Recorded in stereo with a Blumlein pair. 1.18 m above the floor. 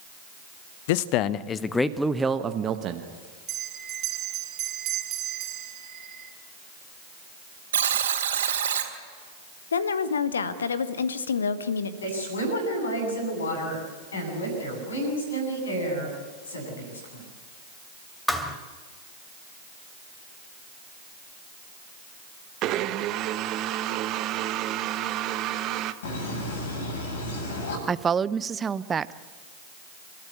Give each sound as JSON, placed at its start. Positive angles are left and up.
{"t": 0.9, "sound": "a man speaking", "azimuth_deg": 50, "distance_m": 0.9}
{"t": 3.5, "sound": "a bell", "azimuth_deg": -35, "distance_m": 2.5}
{"t": 7.7, "sound": "a buzzer", "azimuth_deg": -65, "distance_m": 3.0}
{"t": 9.7, "sound": "a woman speaking", "azimuth_deg": 70, "distance_m": 1.3}
{"t": 12.0, "sound": "a woman speaking", "azimuth_deg": 70, "distance_m": 9.0}
{"t": 18.3, "sound": "a thud", "azimuth_deg": 10, "distance_m": 2.0}
{"t": 22.6, "sound": "a blender", "azimuth_deg": -35, "distance_m": 1.0}
{"t": 26.0, "sound": "laughter", "azimuth_deg": 65, "distance_m": 7.5}
{"t": 27.9, "sound": "a woman speaking", "azimuth_deg": -20, "distance_m": 0.5}